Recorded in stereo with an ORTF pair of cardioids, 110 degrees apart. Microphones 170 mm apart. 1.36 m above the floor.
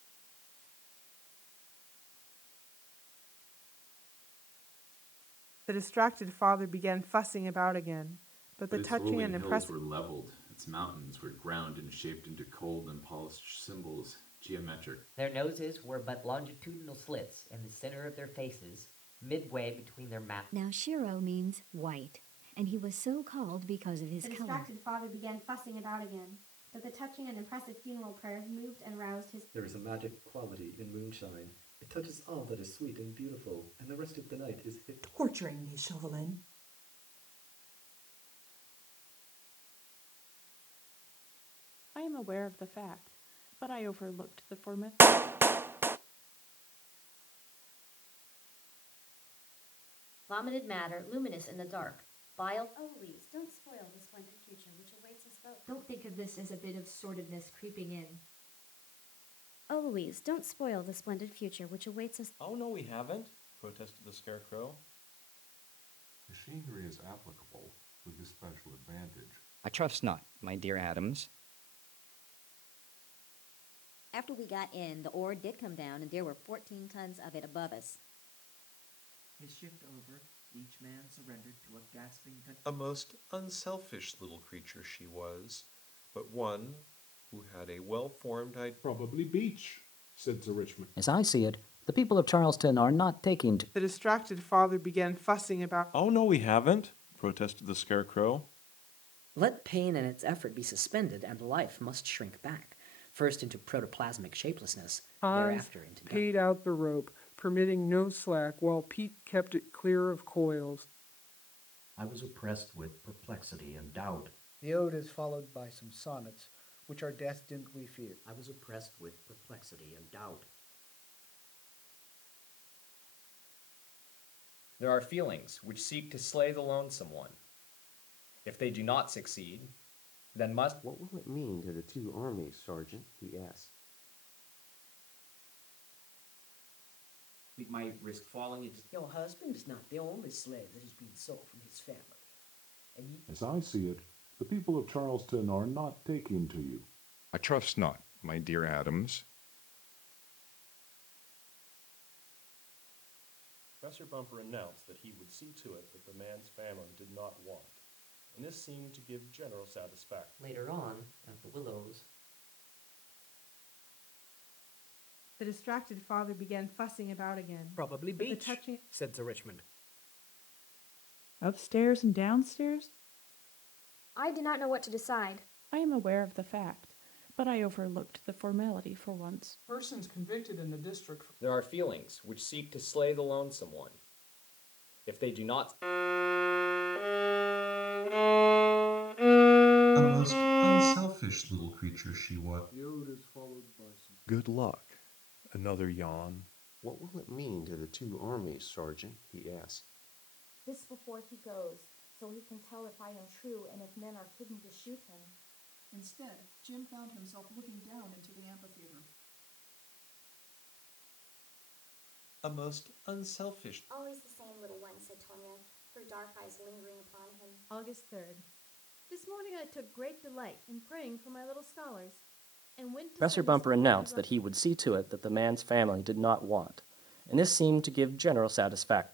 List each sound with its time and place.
5.7 s a woman speaking: 15° right, 0.8 m
8.7 s a man speaking: 20° right, 8.5 m
15.2 s a man speaking: 10° left, 4.5 m
20.5 s a woman speaking: 45° right, 0.7 m
24.2 s a woman speaking: 20° right, 6.5 m
29.5 s a man speaking: 55° right, 7.5 m
35.0 s a woman speaking: 15° right, 1.9 m
42.0 s a woman speaking: 5° left, 1.4 m
45.0 s a clap: 15° right, 0.5 m
50.3 s a woman speaking: 5° left, 3.5 m
52.8 s a woman speaking: 65° left, 4.5 m
55.7 s a woman speaking: 15° right, 5 m
59.7 s a woman speaking: 55° left, 1.1 m
62.4 s a man speaking: 40° left, 2.5 m
66.3 s a man speaking: 20° right, 4.5 m
69.6 s a man speaking: 40° right, 0.5 m
74.1 s a woman speaking: 65° left, 1.2 m
79.4 s a man speaking: 25° right, 8 m
82.7 s a man speaking: straight ahead, 2.5 m
88.8 s a man speaking: 45° left, 1.5 m
91.0 s a man speaking: 25° left, 0.9 m
93.8 s a woman speaking: straight ahead, 1.4 m
95.9 s a man speaking: 45° left, 0.9 m
99.4 s a man speaking: 60° right, 1.3 m
105.2 s a woman speaking: 10° left, 0.8 m
112.0 s a man speaking: 10° right, 5 m
114.6 s a man speaking: 5° left, 1.6 m
118.2 s a man speaking: straight ahead, 5.5 m
124.8 s a man speaking: 70° left, 2.0 m
130.8 s a man speaking: 15° left, 1.1 m
137.6 s a man speaking: 50° right, 7 m
138.9 s a woman speaking: 65° left, 3 m
143.3 s a man speaking: 30° right, 1.2 m
147.3 s a man speaking: 55° left, 0.7 m
153.8 s a man speaking: 35° right, 3 m
160.4 s a man speaking: 55° right, 4.5 m
165.4 s a woman speaking: 70° left, 1.1 m
167.8 s a man speaking: 10° left, 1.4 m
171.4 s a woman speaking: 45° left, 0.7 m
174.2 s a woman speaking: 20° left, 1.9 m
175.7 s a woman speaking: 55° right, 0.7 m
179.7 s a woman speaking: 25° left, 3.5 m
181.4 s a man speaking: 30° left, 2 m
185.8 s a violin: 5° left, 2 m
189.9 s a man speaking: 20° right, 9.5 m
192.7 s a man speaking: 30° left, 3.5 m
194.3 s a man speaking: 55° left, 0.6 m
196.8 s a man speaking: 25° left, 1.5 m
200.7 s a woman speaking: 20° left, 2.5 m
205.9 s a woman speaking: 25° right, 9 m
212.4 s a man speaking: 45° left, 2.5 m
213.9 s a woman speaking: 25° right, 9 m
217.7 s a woman speaking: 5° left, 1.8 m
223.2 s a man speaking: 25° right, 0.8 m